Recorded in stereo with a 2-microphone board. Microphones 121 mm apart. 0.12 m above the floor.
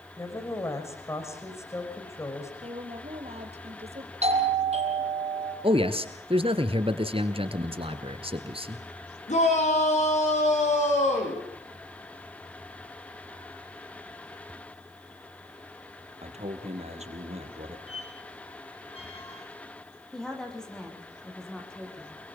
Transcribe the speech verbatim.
Nevertheless, Boston still controls. They were never allowed to be visited. Oh yes, there's nothing here but this young gentleman's library, said Lucy. Goal! I told him as we went what it... He held out his hand. It was not taken.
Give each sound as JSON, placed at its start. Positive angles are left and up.
{"t": 0.2, "sound": "a woman speaking", "side_deg": 25, "distance_m": 6.0}
{"t": 2.6, "sound": "a woman speaking", "side_deg": -65, "distance_m": 3.5}
{"t": 4.2, "sound": "a doorbell", "side_deg": -65, "distance_m": 5.5}
{"t": 5.6, "sound": "a man speaking", "side_deg": -50, "distance_m": 2.0}
{"t": 9.3, "sound": "a shout", "side_deg": 80, "distance_m": 8.0}
{"t": 16.2, "sound": "a man speaking", "side_deg": -65, "distance_m": 4.0}
{"t": 17.9, "sound": "a squeak", "side_deg": 55, "distance_m": 5.5}
{"t": 20.1, "sound": "a woman speaking", "side_deg": 5, "distance_m": 5.0}